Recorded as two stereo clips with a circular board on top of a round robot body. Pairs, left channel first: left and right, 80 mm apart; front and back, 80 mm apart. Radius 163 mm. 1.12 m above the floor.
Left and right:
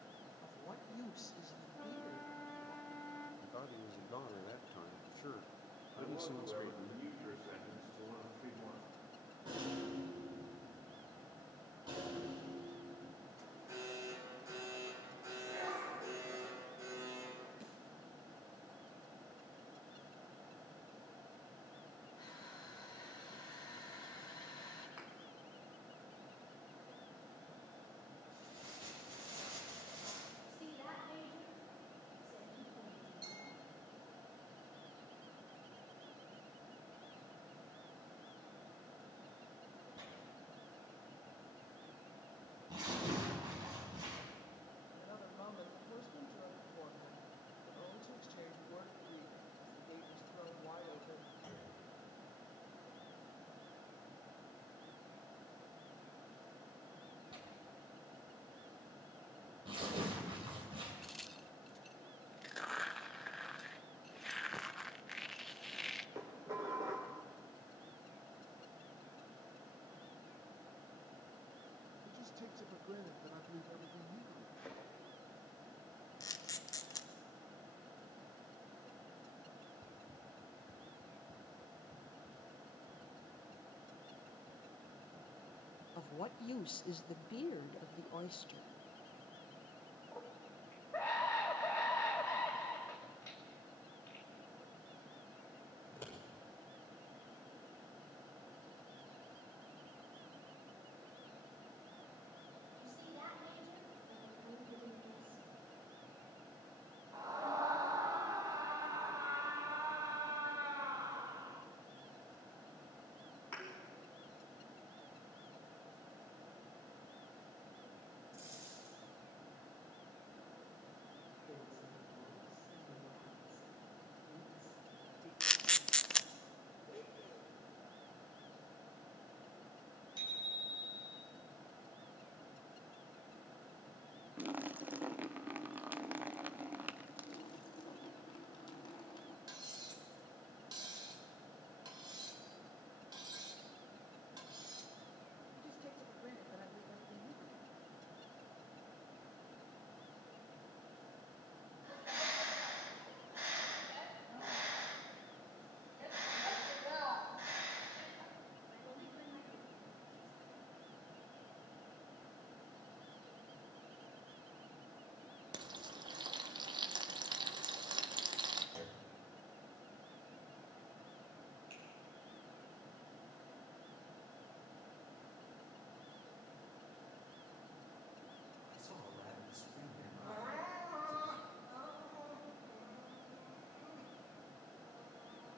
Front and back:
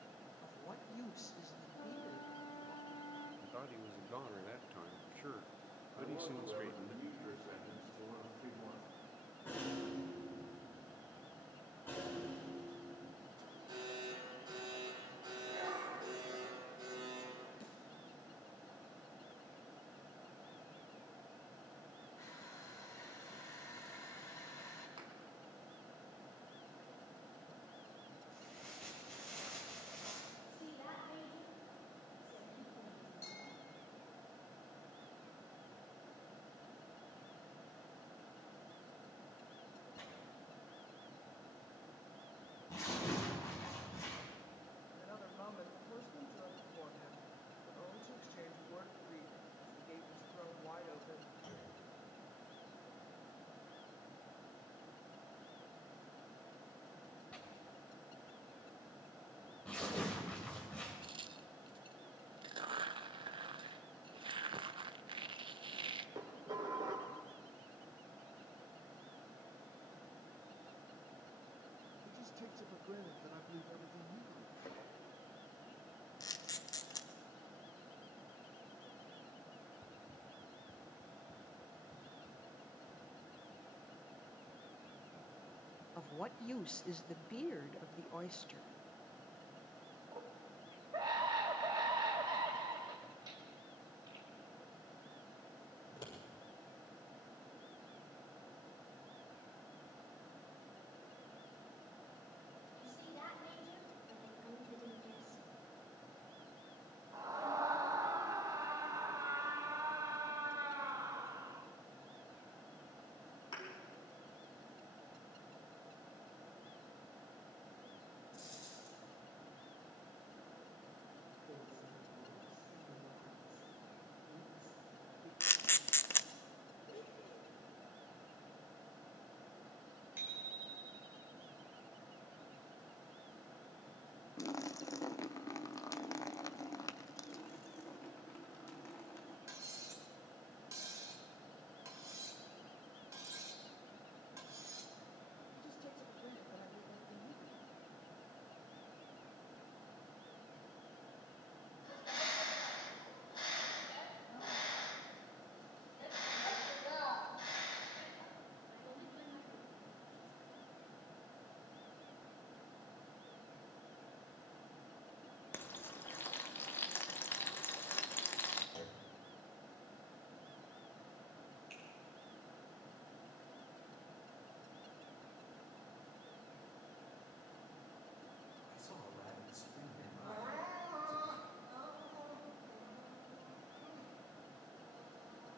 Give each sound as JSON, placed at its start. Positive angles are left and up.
{"t": 0.4, "sound": "a woman speaking", "azimuth_deg": 45, "distance_m": 1.9}
{"t": 1.8, "sound": "a flute", "azimuth_deg": 15, "distance_m": 0.9}
{"t": 3.4, "sound": "a man speaking", "azimuth_deg": 110, "distance_m": 0.8}
{"t": 5.9, "sound": "a man speaking", "azimuth_deg": -135, "distance_m": 3.5}
{"t": 9.4, "sound": "a rattle", "azimuth_deg": -65, "distance_m": 4.5}
{"t": 13.4, "sound": "an alarm", "azimuth_deg": -145, "distance_m": 2.0}
{"t": 17.6, "sound": "a snare drum", "azimuth_deg": -15, "distance_m": 5.5}
{"t": 22.2, "sound": "crushing", "azimuth_deg": 50, "distance_m": 3.0}
{"t": 25.0, "sound": "a thud", "azimuth_deg": -165, "distance_m": 2.0}
{"t": 28.3, "sound": "tearing paper", "azimuth_deg": -80, "distance_m": 7.5}
{"t": 30.4, "sound": "a woman speaking", "azimuth_deg": 0, "distance_m": 5.0}
{"t": 33.2, "sound": "a bell", "azimuth_deg": -55, "distance_m": 6.0}
{"t": 40.0, "sound": "tearing paper", "azimuth_deg": -50, "distance_m": 4.5}
{"t": 45.0, "sound": "a woman speaking", "azimuth_deg": 65, "distance_m": 1.6}
{"t": 51.4, "sound": "a clunk", "azimuth_deg": 30, "distance_m": 1.8}
{"t": 57.3, "sound": "tearing paper", "azimuth_deg": -75, "distance_m": 3.5}
{"t": 61.0, "sound": "a crack", "azimuth_deg": 175, "distance_m": 0.5}
{"t": 66.2, "sound": "dishes clattering", "azimuth_deg": -140, "distance_m": 3.0}
{"t": 72.0, "sound": "a man speaking", "azimuth_deg": -135, "distance_m": 1.2}
{"t": 74.6, "sound": "a thud", "azimuth_deg": 15, "distance_m": 6.5}
{"t": 76.2, "sound": "a camera shutter", "azimuth_deg": 45, "distance_m": 0.9}
{"t": 79.8, "sound": "running footsteps", "azimuth_deg": -140, "distance_m": 1.2}
{"t": 86.0, "sound": "a woman speaking", "azimuth_deg": 80, "distance_m": 0.5}
{"t": 90.1, "sound": "a scream", "azimuth_deg": 160, "distance_m": 1.9}
{"t": 95.9, "sound": "scissors", "azimuth_deg": 25, "distance_m": 6.0}
{"t": 102.7, "sound": "a woman speaking", "azimuth_deg": -50, "distance_m": 7.0}
{"t": 104.1, "sound": "a woman speaking", "azimuth_deg": -85, "distance_m": 4.0}
{"t": 107.1, "sound": "a scream", "azimuth_deg": -135, "distance_m": 2.5}
{"t": 113.5, "sound": "a thud", "azimuth_deg": 20, "distance_m": 5.0}
{"t": 118.3, "sound": "a dropped coin", "azimuth_deg": -35, "distance_m": 7.0}
{"t": 121.5, "sound": "a woman speaking", "azimuth_deg": 165, "distance_m": 2.0}
{"t": 125.4, "sound": "a camera shutter", "azimuth_deg": 20, "distance_m": 0.7}
{"t": 126.9, "sound": "a blender", "azimuth_deg": 10, "distance_m": 2.0}
{"t": 130.2, "sound": "a bicycle bell", "azimuth_deg": -115, "distance_m": 3.5}
{"t": 134.4, "sound": "a splash", "azimuth_deg": -30, "distance_m": 0.7}
{"t": 137.3, "sound": "a splash", "azimuth_deg": 60, "distance_m": 1.6}
{"t": 139.5, "sound": "cutlery clinking", "azimuth_deg": -125, "distance_m": 1.8}
{"t": 145.6, "sound": "a man speaking", "azimuth_deg": -15, "distance_m": 2.0}
{"t": 151.8, "sound": "a bird", "azimuth_deg": -25, "distance_m": 4.0}
{"t": 158.7, "sound": "a woman speaking", "azimuth_deg": -140, "distance_m": 6.0}
{"t": 165.5, "sound": "frying", "azimuth_deg": -65, "distance_m": 0.9}
{"t": 168.8, "sound": "a clunk", "azimuth_deg": -30, "distance_m": 1.4}
{"t": 171.7, "sound": "a finger snap", "azimuth_deg": -90, "distance_m": 7.0}
{"t": 178.6, "sound": "a man speaking", "azimuth_deg": -50, "distance_m": 5.0}
{"t": 180.2, "sound": "crying", "azimuth_deg": -140, "distance_m": 4.5}